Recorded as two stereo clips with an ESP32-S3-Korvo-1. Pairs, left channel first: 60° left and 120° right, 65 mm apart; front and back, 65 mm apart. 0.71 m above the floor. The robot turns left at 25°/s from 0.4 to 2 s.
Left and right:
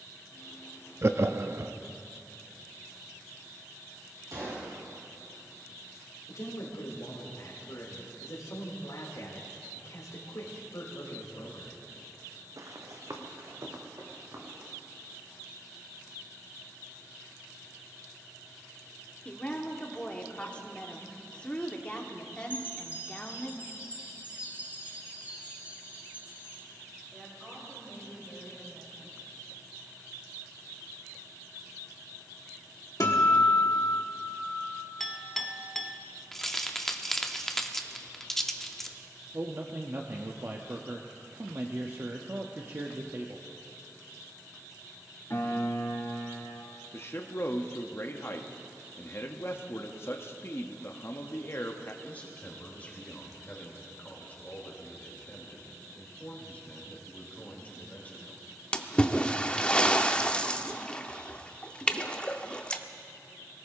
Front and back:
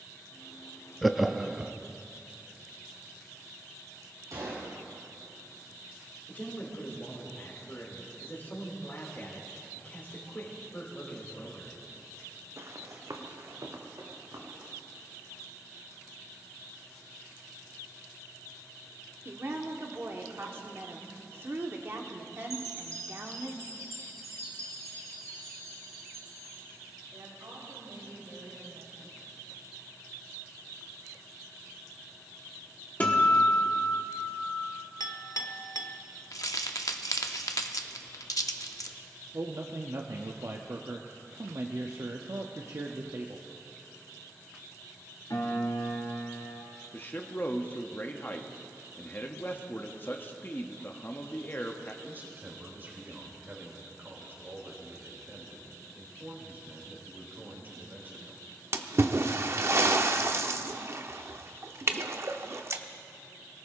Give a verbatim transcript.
The gentleman put his wallet back first, as if someone had laughed at it, and cast a quick, hurt look at his broker. He ran like a boy across the meadow, through the gap in the fence, and down the hill. And also maybe very unnecessary. Oh, nothing, nothing, replied Perker. Come, my dear sir, draw up your chair to the table. The ship rose to a great height and headed westward at such speed that the hum of the air... Captain September was beyond having accomplished all that he had intended, informed his men that he was going to New Mexico.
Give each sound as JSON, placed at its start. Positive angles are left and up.
{"t": 1.0, "sound": "laughter", "azimuth_deg": -90, "distance_m": 0.6}
{"t": 4.3, "sound": "a gunshot", "azimuth_deg": -150, "distance_m": 3.0}
{"t": 6.3, "sound": "a man speaking", "azimuth_deg": 60, "distance_m": 2.5}
{"t": 12.6, "sound": "running footsteps", "azimuth_deg": -140, "distance_m": 1.5}
{"t": 19.2, "sound": "a woman speaking", "azimuth_deg": 130, "distance_m": 1.6}
{"t": 22.5, "sound": "a chime", "azimuth_deg": 180, "distance_m": 1.8}
{"t": 27.1, "sound": "a woman speaking", "azimuth_deg": 170, "distance_m": 4.0}
{"t": 33.0, "sound": "a guitar", "azimuth_deg": 60, "distance_m": 1.7}
{"t": 35.0, "sound": "a clink", "azimuth_deg": -25, "distance_m": 0.9}
{"t": 36.3, "sound": "keys jangling", "azimuth_deg": -25, "distance_m": 0.8}
{"t": 39.3, "sound": "a man speaking", "azimuth_deg": -160, "distance_m": 0.9}
{"t": 45.3, "sound": "a piano", "azimuth_deg": 15, "distance_m": 3.0}
{"t": 46.9, "sound": "a man speaking", "azimuth_deg": 40, "distance_m": 0.9}
{"t": 52.0, "sound": "a man speaking", "azimuth_deg": 125, "distance_m": 3.0}
{"t": 58.7, "sound": "a splash", "azimuth_deg": 135, "distance_m": 0.7}